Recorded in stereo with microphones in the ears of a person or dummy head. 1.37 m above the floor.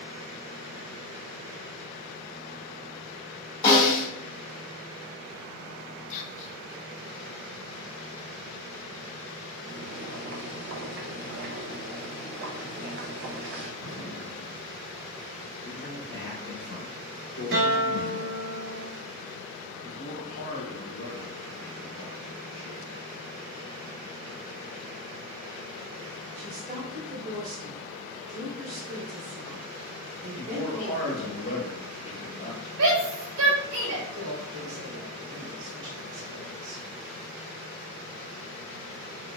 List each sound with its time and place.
3.6 s a snare drum: 20° left (ahead or behind), 1.9 m
6.1 s whispering: 40° left (ahead or behind), 0.7 m
9.7 s boiling: 60° right (ahead or behind), 0.6 m
13.8 s an explosion: 60° left (ahead or behind), 1.8 m
15.6 s a man speaking: 60° left (ahead or behind), 1.0 m
17.5 s a guitar: 50° right (ahead or behind), 0.7 m
19.8 s a man speaking: 70° left (ahead or behind), 0.8 m
26.4 s a woman speaking: 40° right (ahead or behind), 1.0 m
30.4 s a man speaking: 50° left (ahead or behind), 2.0 m
32.8 s a shout: 85° right, 1.3 m
34.1 s a man speaking: 80° right, 1.1 m